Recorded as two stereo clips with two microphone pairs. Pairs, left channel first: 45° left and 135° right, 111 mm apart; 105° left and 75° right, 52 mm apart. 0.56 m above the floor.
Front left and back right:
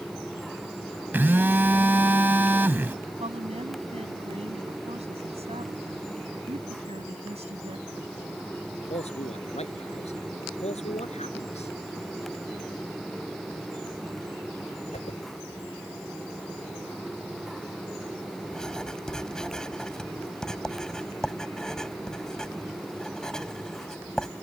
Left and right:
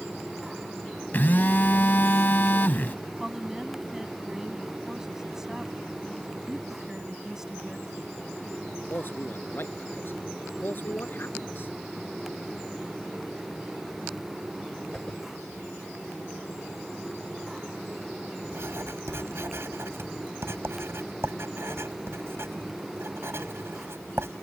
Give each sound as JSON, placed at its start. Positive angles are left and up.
{"t": 1.1, "sound": "a phone buzzing", "azimuth_deg": 155}
{"t": 3.2, "sound": "a woman speaking", "azimuth_deg": -155}
{"t": 8.9, "sound": "a man speaking", "azimuth_deg": 60}
{"t": 14.9, "sound": "a whoosh", "azimuth_deg": 30}
{"t": 18.5, "sound": "writing", "azimuth_deg": -40}